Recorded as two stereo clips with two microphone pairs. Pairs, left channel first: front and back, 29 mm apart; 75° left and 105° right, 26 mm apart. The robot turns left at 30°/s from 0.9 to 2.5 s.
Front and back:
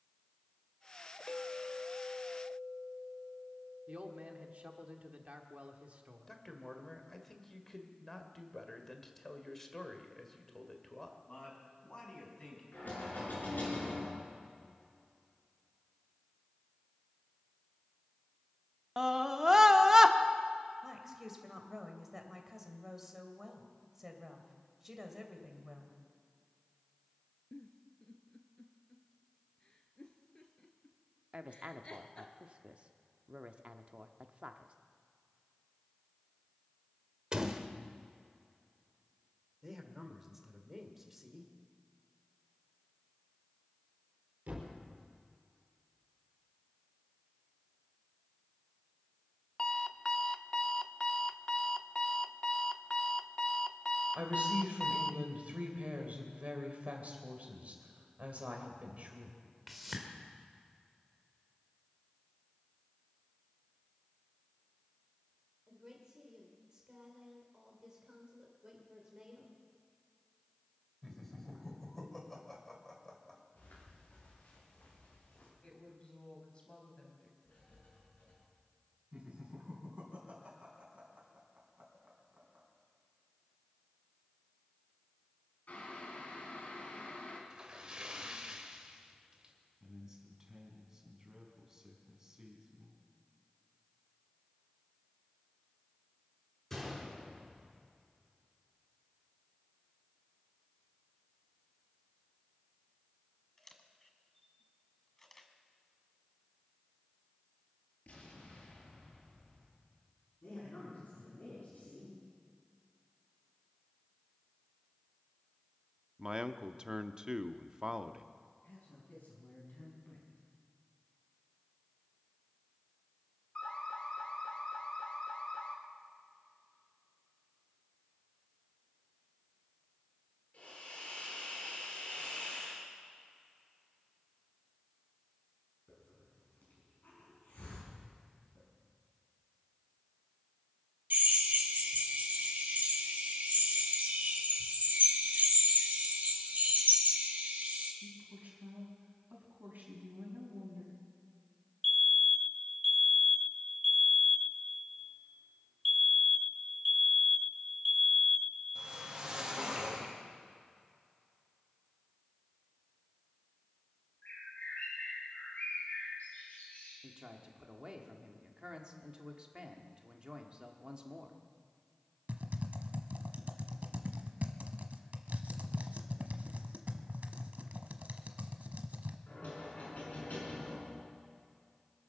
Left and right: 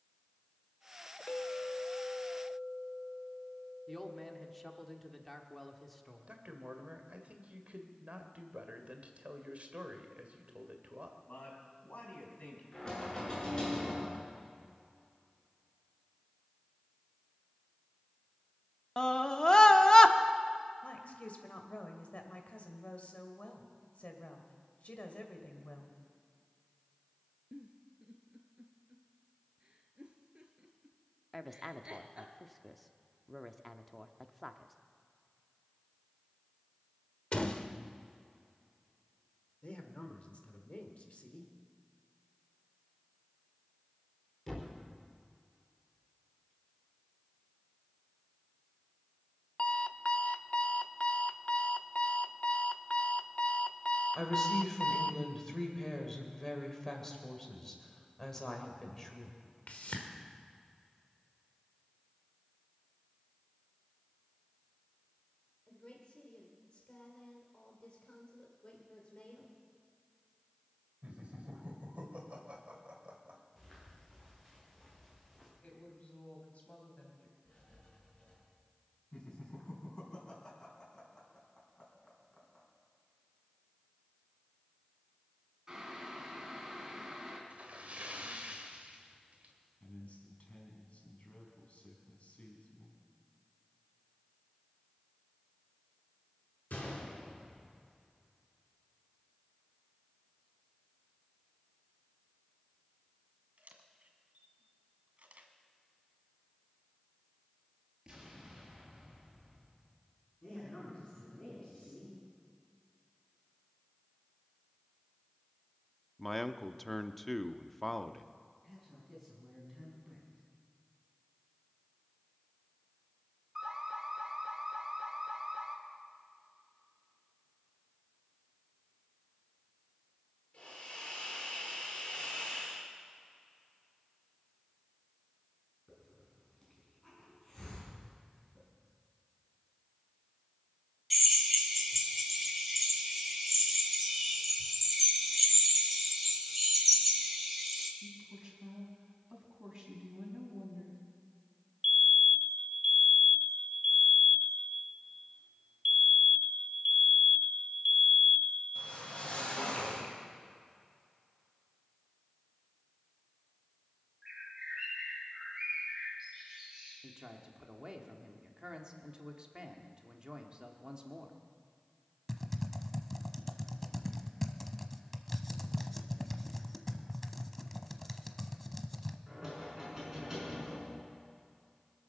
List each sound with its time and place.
1.3 s a clink: 60° left, 1.7 m; by 4.9 s 25° left, 1.7 m
3.9 s a man speaking: 165° left, 1.4 m
6.3 s a man speaking: 80° right, 1.7 m
11.3 s a man speaking: 60° left, 4.5 m
12.7 s knocking: 20° left, 7.5 m
19.0 s a scream: 115° left, 0.9 m
20.8 s a woman speaking: 100° left, 2.0 m
27.5 s a giggle: 55° right, 1.6 m
31.3 s a woman speaking: 170° left, 0.7 m
37.3 s a door slam: 120° left, 1.2 m
39.6 s a man speaking: 100° left, 1.7 m
44.5 s a thud: 155° left, 4 m
49.6 s an alarm clock: 50° left, 0.5 m
54.1 s a woman speaking: 150° left, 2.5 m
59.7 s a whoosh: 90° left, 1.9 m
65.7 s a woman speaking: 120° left, 2 m
71.0 s laughter: 80° right, 3 m
73.6 s footsteps: 10° right, 7 m
75.6 s a woman speaking: 55° left, 4 m
77.5 s writing: 25° left, 6 m
79.1 s laughter: 130° left, 4 m
85.7 s boiling: 35° right, 3 m
87.5 s a splash: 120° right, 2 m
89.8 s a man speaking: 110° left, 4 m
96.7 s a gunshot: 80° left, 4.5 m
103.6 s a camera shutter: 75° right, 1.5 m
108.1 s an explosion: 40° right, 6.5 m
110.4 s a man speaking: 20° left, 7 m
116.2 s a man speaking: 160° left, 0.6 m
118.6 s a man speaking: 10° right, 5.5 m
123.5 s an alarm: 35° right, 2.0 m
130.5 s a hiss: 40° left, 5.5 m
135.9 s a hiss: 5° left, 6 m
141.1 s a drill: 170° left, 2.5 m
148.0 s a woman speaking: 170° right, 4 m
151.8 s a fire alarm: 80° right, 1.6 m
158.8 s a whoosh: 120° left, 4 m
164.2 s a bird: 25° right, 7.5 m
167.0 s a man speaking: 135° right, 1.5 m
172.3 s typing on a keyboard: 155° left, 1.0 m
179.3 s knocking: 30° right, 6 m